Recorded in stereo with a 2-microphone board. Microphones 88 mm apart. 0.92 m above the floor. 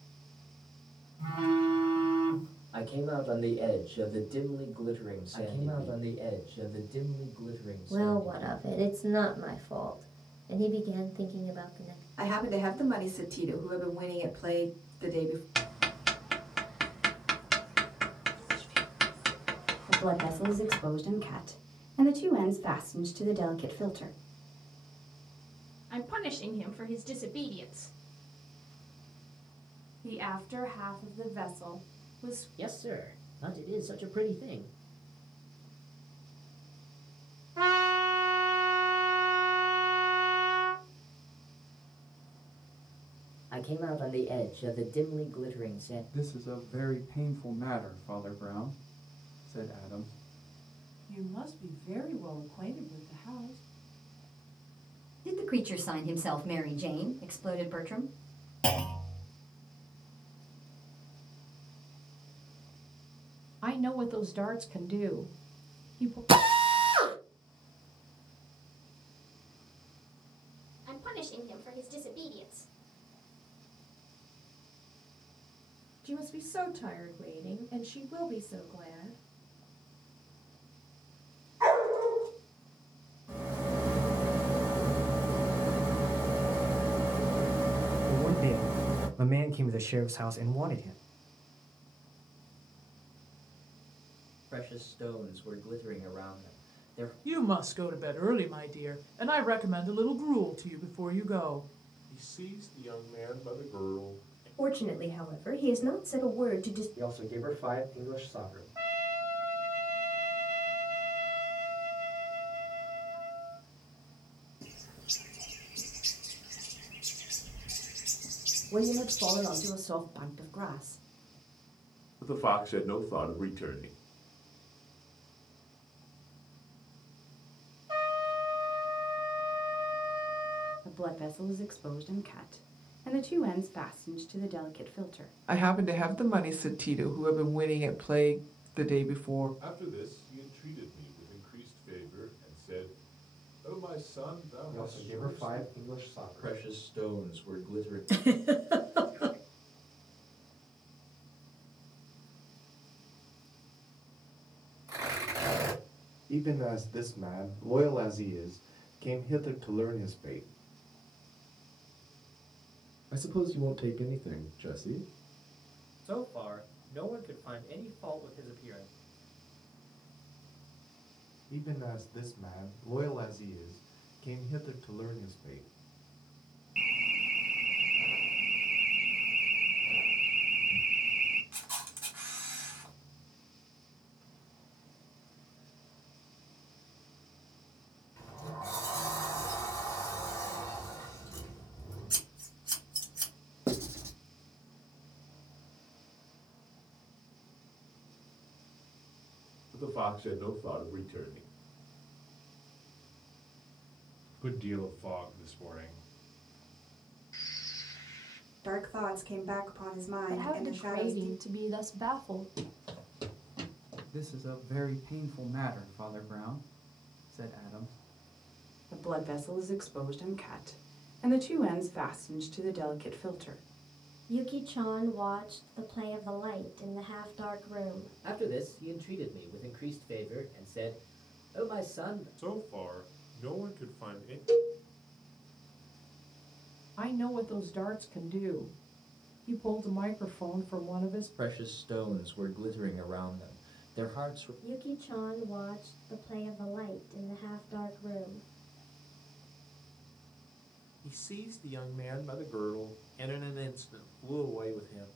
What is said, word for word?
I came out on the edge of the dimly glittering sandy beach. I came out on the edge of the dimly glittering sandy beach. Well, what of it? It's not my fault. And he began thinking about the next. I happen to have the money, said Tito, who had been winning at play the day before. The blood vessel is exposed and cut, and the two ends fastened to the delicate filter. I'm punishing him for his disobedience. The after half of the vessel was... Yes, sir. But it is such a pretty thing. I came out on the edge of the dimly glittering sand. This is a very painful matter, Father Brown, said Adams. You must be very well acquainted with the house. Did the creature sign himself Mary Jane? Exploded Bertram. I know what those darts can do. You I'm punishing him for his disobedience. She must be so tired waiting, and she will be so glad. One day, a man came to the sheriff's house and wanted him. Precious stones were glittering around them. They're... You must go to bed early, my dear, and I recommend a little gruel to you before you go. He seized the young man by the girdle. Fortunately, however, he has not said a word to dis- He also gave her five English sovereigns. William had fallen onto a soft bank of grass. But the fox had no thought of returning. The blood vessel is exposed and cut, and the two ends fastened to the delicate filter. I happen to have the money, said Tito, who had been winning at play the day before. After this, he entreated me with increased favor and said, "Oh, my son, thou hast..." He also gave her five English sovereigns. Precious stones were glittering. Even as this man, loyal as he is, came hither to learn his fate. I suppose you won't take anything, Jessie? So far, no one could find any fault with his appearance. Even as this man, loyal as he is, came hither to learn his fate. The fox had no thought of returning. Good deal of fog this morning. Dark thoughts came back upon his mind, but how and the shadows deep to be thus baffled. This is a very painful matter, Father Brown, said Adams. The blood vessel is exposed and cut, and the two ends fastened to the delicate filter. Yuki-chan watched the play of the light in the half-dark room. After this, he entreated me with increased favor and said, "Oh, my son..." So far, no one could find it. I know what those darts can do. He pulled the microphone from one of his... Precious stones were glittering around them. Their hearts were... Yuki-chan watched the play of the light in the half-dark room. He seized the young man by the girdle, and in an instant flew away with him.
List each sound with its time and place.
1.2 s a phone buzzing: 85° right, 1.6 m
2.7 s a man speaking: 75° right (ahead or behind), 1.7 m
5.3 s a man speaking: 60° right (ahead or behind), 1.7 m
7.9 s a woman speaking: 35° right (ahead or behind), 0.9 m
12.2 s a woman speaking: 30° right (ahead or behind), 1.9 m
15.6 s ticking: centre (ahead or behind), 0.5 m
19.9 s a woman speaking: 65° right (ahead or behind), 1.9 m
25.9 s a woman speaking: 5° left (ahead or behind), 0.5 m
30.0 s a woman speaking: 25° right (ahead or behind), 0.9 m
32.6 s a man speaking: 60° right (ahead or behind), 0.5 m
37.6 s a trumpet: 45° right (ahead or behind), 0.8 m
43.5 s a man speaking: 25° left (ahead or behind), 0.7 m
46.1 s a man speaking: 40° left (ahead or behind), 0.8 m
51.1 s a woman speaking: 5° left (ahead or behind), 1.5 m
55.2 s a woman speaking: 15° right (ahead or behind), 0.9 m
58.6 s a clunk: 10° left (ahead or behind), 0.6 m
63.6 s a woman speaking: 10° right (ahead or behind), 0.6 m
66.3 s a drill: 85° right, 0.5 m
70.8 s a woman speaking: 65° right (ahead or behind), 1.5 m
76.0 s a woman speaking: 20° right (ahead or behind), 0.8 m
81.6 s a dog barking: 35° right (ahead or behind), 1.8 m
83.3 s a rattle: 25° right (ahead or behind), 1.4 m
88.1 s a man speaking: 30° right (ahead or behind), 0.5 m
94.5 s a man speaking: 30° right (ahead or behind), 1.0 m
97.2 s a woman speaking: 35° right (ahead or behind), 0.5 m
102.1 s a man speaking: 35° left (ahead or behind), 1.0 m
104.6 s a woman speaking: 30° left (ahead or behind), 1.1 m
107.0 s a man speaking: 40° right (ahead or behind), 1.4 m
108.8 s a trumpet: 30° right (ahead or behind), 0.8 m
114.6 s a bird: 30° right (ahead or behind), 0.8 m
118.7 s a woman speaking: 45° right (ahead or behind), 0.8 m
122.2 s a man speaking: 35° left (ahead or behind), 0.7 m
127.9 s a trumpet: 75° right (ahead or behind), 1.7 m
130.8 s a woman speaking: 15° left (ahead or behind), 0.5 m
135.5 s a woman speaking: 20° right (ahead or behind), 0.5 m
139.6 s a man speaking: 50° right (ahead or behind), 1.2 m
144.7 s a man speaking: 75° right (ahead or behind), 1.8 m
146.4 s a man speaking: 70° right (ahead or behind), 1.8 m
148.1 s a giggle: 25° right (ahead or behind), 0.7 m
154.9 s tearing paper: 40° right (ahead or behind), 1.7 m
156.3 s a man speaking: 50° right (ahead or behind), 1.6 m
163.1 s a man speaking: 55° right (ahead or behind), 0.7 m
166.1 s a man speaking: 15° right (ahead or behind), 0.8 m
171.5 s a man speaking: 55° left (ahead or behind), 0.6 m
176.8 s an alarm: 5° right (ahead or behind), 0.5 m
181.5 s a camera shutter: 25° right (ahead or behind), 1.0 m
188.2 s a sliding door: 35° left (ahead or behind), 0.9 m
192.1 s scissors: 65° right (ahead or behind), 1.4 m
193.7 s writing: 25° right (ahead or behind), 0.6 m
199.7 s a man speaking: 60° right (ahead or behind), 1.6 m
204.4 s a man speaking: 5° left (ahead or behind), 0.6 m
207.3 s a bird: 40° left (ahead or behind), 0.6 m
208.6 s a woman speaking: 75° right (ahead or behind), 1.3 m
210.3 s a woman speaking: 45° right (ahead or behind), 0.5 m
212.6 s running footsteps: 45° right (ahead or behind), 1.7 m; by 214.0 s 60° right (ahead or behind), 1.8 m
214.1 s a man speaking: 40° right (ahead or behind), 0.8 m
218.9 s a woman speaking: centre (ahead or behind), 1.2 m
224.3 s a woman speaking: 70° right (ahead or behind), 1.0 m
228.2 s a man speaking: 40° right (ahead or behind), 0.9 m
232.4 s a man speaking: centre (ahead or behind), 0.6 m
234.5 s a cowbell: 40° right (ahead or behind), 1.3 m
237.0 s a woman speaking: 20° left (ahead or behind), 0.6 m
241.4 s a man speaking: 55° right (ahead or behind), 0.6 m
244.6 s a woman speaking: 35° left (ahead or behind), 0.6 m
251.0 s a man speaking: 25° left (ahead or behind), 0.5 m